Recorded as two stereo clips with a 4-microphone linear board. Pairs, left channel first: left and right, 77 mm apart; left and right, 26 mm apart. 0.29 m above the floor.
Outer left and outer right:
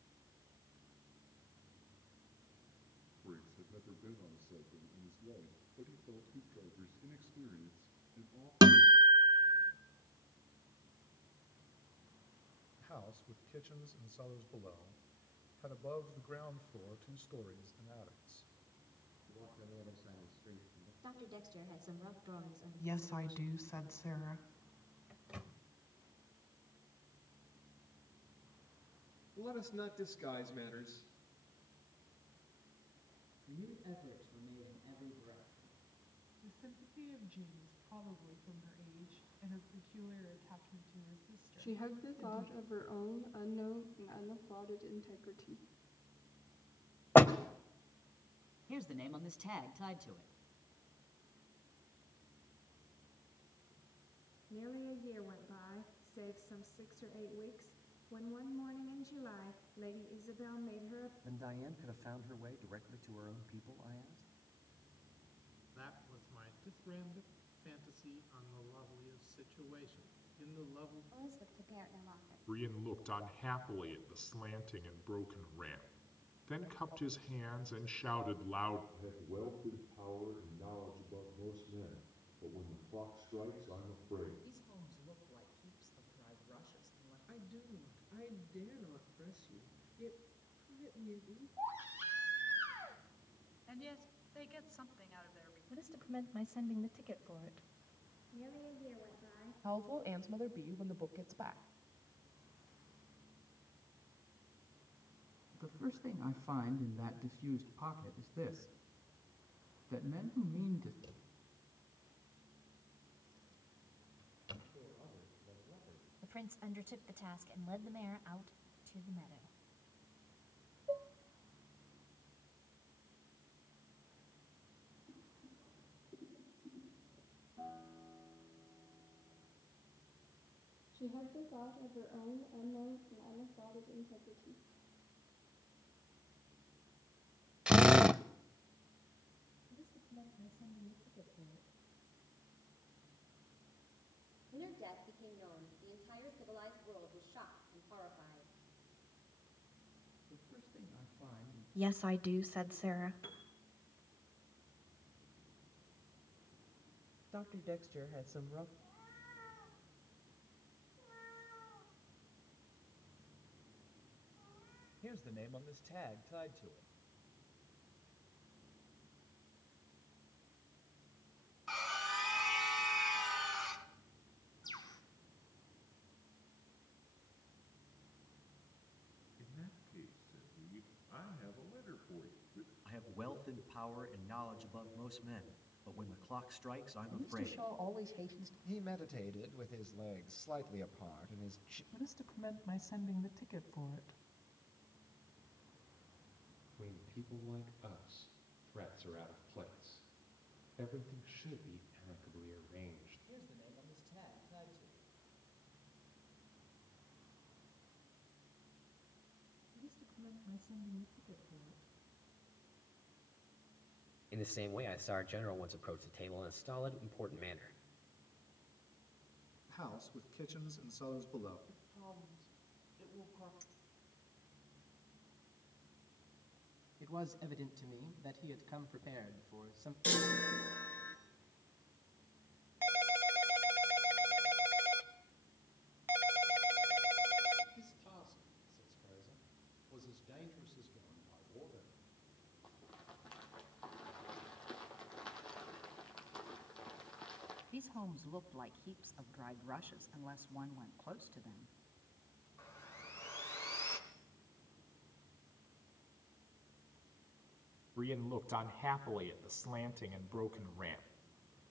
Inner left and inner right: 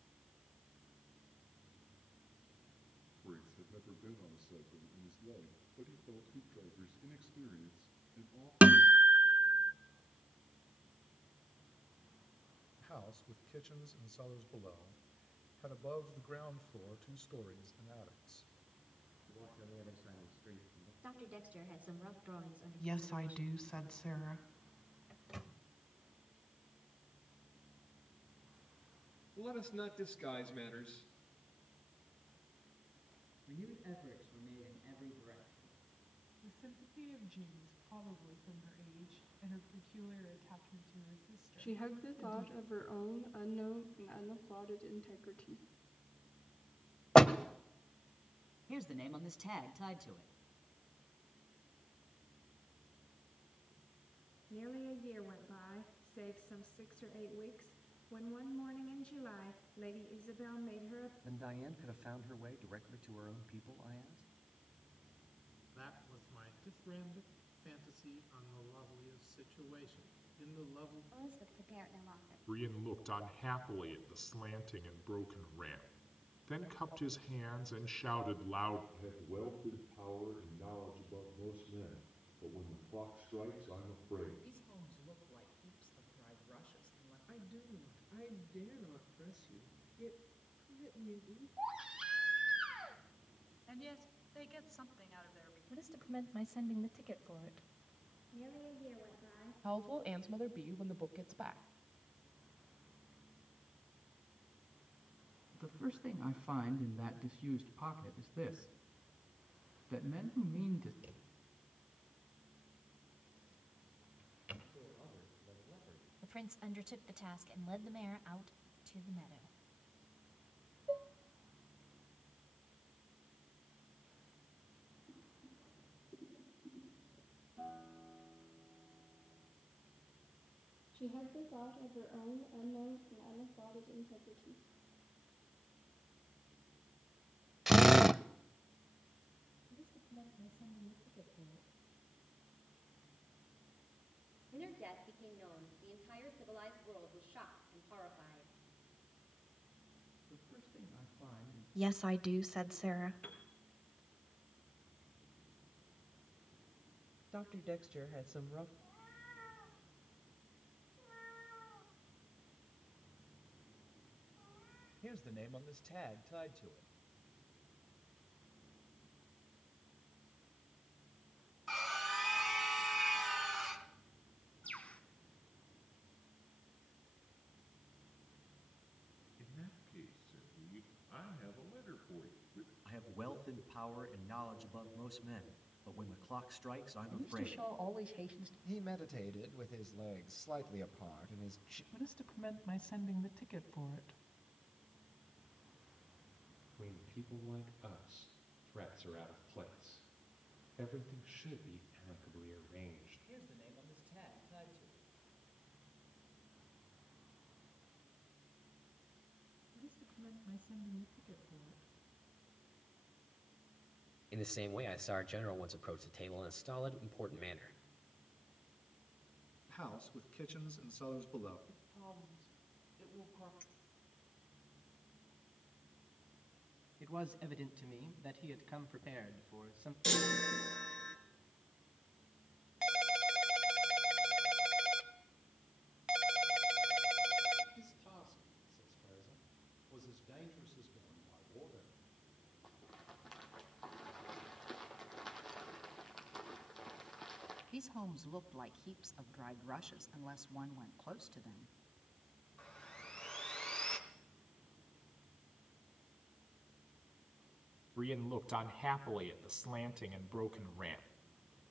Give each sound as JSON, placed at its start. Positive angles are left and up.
{"t": 3.2, "sound": "a man speaking", "side_deg": -30, "distance_m": 5.0}
{"t": 8.6, "sound": "a guitar", "side_deg": -65, "distance_m": 0.6}
{"t": 12.8, "sound": "a man speaking", "side_deg": 20, "distance_m": 1.4}
{"t": 19.3, "sound": "a man speaking", "side_deg": -70, "distance_m": 4.5}
{"t": 21.0, "sound": "a woman speaking", "side_deg": -65, "distance_m": 3.5}
{"t": 22.8, "sound": "a woman speaking", "side_deg": 35, "distance_m": 2.0}
{"t": 25.1, "sound": "a microwave", "side_deg": -15, "distance_m": 1.1}
{"t": 29.4, "sound": "a man speaking", "side_deg": 40, "distance_m": 4.0}
{"t": 33.5, "sound": "a man speaking", "side_deg": -70, "distance_m": 4.0}
{"t": 36.4, "sound": "a woman speaking", "side_deg": -15, "distance_m": 2.0}
{"t": 41.6, "sound": "a woman speaking", "side_deg": 50, "distance_m": 1.9}
{"t": 47.1, "sound": "a door slam", "side_deg": 25, "distance_m": 1.2}
{"t": 48.7, "sound": "a man speaking", "side_deg": -10, "distance_m": 2.0}
{"t": 54.5, "sound": "a woman speaking", "side_deg": 45, "distance_m": 3.5}
{"t": 61.2, "sound": "a man speaking", "side_deg": -45, "distance_m": 2.0}
{"t": 65.7, "sound": "a man speaking", "side_deg": -10, "distance_m": 3.5}
{"t": 71.1, "sound": "a woman speaking", "side_deg": -50, "distance_m": 2.5}
{"t": 72.5, "sound": "a man speaking", "side_deg": 15, "distance_m": 2.5}
{"t": 78.9, "sound": "a man speaking", "side_deg": -55, "distance_m": 6.0}
{"t": 84.4, "sound": "a woman speaking", "side_deg": 55, "distance_m": 4.5}
{"t": 87.3, "sound": "a woman speaking", "side_deg": -10, "distance_m": 4.5}
{"t": 91.6, "sound": "a baby crying", "side_deg": -25, "distance_m": 3.5}
{"t": 93.7, "sound": "a woman speaking", "side_deg": 10, "distance_m": 2.5}
{"t": 95.7, "sound": "a woman speaking", "side_deg": -10, "distance_m": 1.1}
{"t": 98.3, "sound": "a woman speaking", "side_deg": 15, "distance_m": 5.5}
{"t": 99.6, "sound": "a woman speaking", "side_deg": -40, "distance_m": 1.5}
{"t": 105.5, "sound": "a man speaking", "side_deg": -40, "distance_m": 2.5}
{"t": 111.0, "sound": "a drawer", "side_deg": -75, "distance_m": 2.5}
{"t": 114.7, "sound": "a man speaking", "side_deg": -60, "distance_m": 6.0}
{"t": 116.2, "sound": "a woman speaking", "side_deg": -30, "distance_m": 1.2}
{"t": 120.9, "sound": "dishes clattering", "side_deg": -35, "distance_m": 0.9}
{"t": 125.1, "sound": "boiling", "side_deg": 25, "distance_m": 9.0}
{"t": 127.6, "sound": "a guitar", "side_deg": -45, "distance_m": 10.0}
{"t": 130.9, "sound": "a woman speaking", "side_deg": 50, "distance_m": 10.0}
{"t": 137.7, "sound": "a drill", "side_deg": -10, "distance_m": 0.6}
{"t": 139.7, "sound": "a woman speaking", "side_deg": 35, "distance_m": 4.5}
{"t": 144.5, "sound": "a woman speaking", "side_deg": -55, "distance_m": 7.0}
{"t": 150.2, "sound": "a man speaking", "side_deg": -10, "distance_m": 5.5}
{"t": 151.8, "sound": "a woman speaking", "side_deg": -20, "distance_m": 1.1}
{"t": 153.2, "sound": "a piano", "side_deg": 50, "distance_m": 3.5}
{"t": 157.3, "sound": "a woman speaking", "side_deg": -35, "distance_m": 1.1}
{"t": 158.8, "sound": "a cat meowing", "side_deg": 50, "distance_m": 6.5}
{"t": 165.0, "sound": "a man speaking", "side_deg": 25, "distance_m": 1.0}
{"t": 171.7, "sound": "a scream", "side_deg": 0, "distance_m": 3.0}
{"t": 174.6, "sound": "a bird", "side_deg": 60, "distance_m": 1.7}
{"t": 179.4, "sound": "a man speaking", "side_deg": 35, "distance_m": 4.0}
{"t": 182.8, "sound": "a man speaking", "side_deg": -5, "distance_m": 2.5}
{"t": 187.1, "sound": "a man speaking", "side_deg": -45, "distance_m": 2.0}
{"t": 188.7, "sound": "a man speaking", "side_deg": 10, "distance_m": 1.4}
{"t": 191.9, "sound": "a woman speaking", "side_deg": 45, "distance_m": 1.6}
{"t": 196.8, "sound": "a man speaking", "side_deg": -25, "distance_m": 7.0}
{"t": 203.3, "sound": "a man speaking", "side_deg": -60, "distance_m": 6.5}
{"t": 209.8, "sound": "a woman speaking", "side_deg": -75, "distance_m": 3.0}
{"t": 214.3, "sound": "a man speaking", "side_deg": 25, "distance_m": 1.5}
{"t": 219.7, "sound": "a man speaking", "side_deg": 50, "distance_m": 3.0}
{"t": 221.7, "sound": "a woman speaking", "side_deg": 0, "distance_m": 7.5}
{"t": 223.6, "sound": "a clink", "side_deg": 55, "distance_m": 2.5}
{"t": 227.0, "sound": "a man speaking", "side_deg": -55, "distance_m": 1.8}
{"t": 230.0, "sound": "a chime", "side_deg": 20, "distance_m": 3.0}
{"t": 232.8, "sound": "a ringtone", "side_deg": -30, "distance_m": 1.0}
{"t": 237.7, "sound": "a man speaking", "side_deg": 5, "distance_m": 8.0}
{"t": 242.6, "sound": "a rattle", "side_deg": 10, "distance_m": 3.5}
{"t": 247.7, "sound": "a woman speaking", "side_deg": -25, "distance_m": 1.5}
{"t": 252.6, "sound": "sawing", "side_deg": 35, "distance_m": 3.0}
{"t": 258.0, "sound": "a man speaking", "side_deg": -30, "distance_m": 2.0}